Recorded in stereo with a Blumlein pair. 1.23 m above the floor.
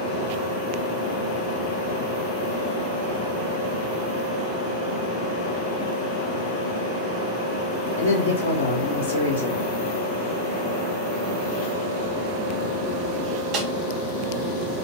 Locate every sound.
8.0 s a man speaking: 70° left, 0.7 m
13.5 s a snare drum: 35° right, 1.2 m